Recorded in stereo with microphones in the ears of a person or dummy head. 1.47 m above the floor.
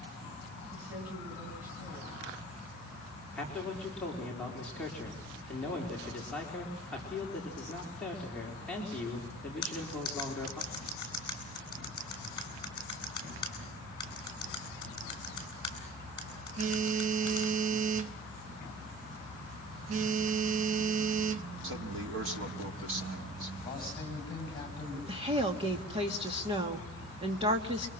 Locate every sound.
0.7 s a woman speaking: 10° right (ahead or behind), 9.5 m
3.4 s a man speaking: 5° left (ahead or behind), 4 m
9.6 s cutlery clinking: 25° left (ahead or behind), 7.5 m
16.6 s a phone buzzing: 45° right (ahead or behind), 0.6 m
21.6 s a man speaking: 80° right, 3 m
23.6 s a man speaking: 25° left (ahead or behind), 8.5 m
25.1 s a woman speaking: 30° right (ahead or behind), 2 m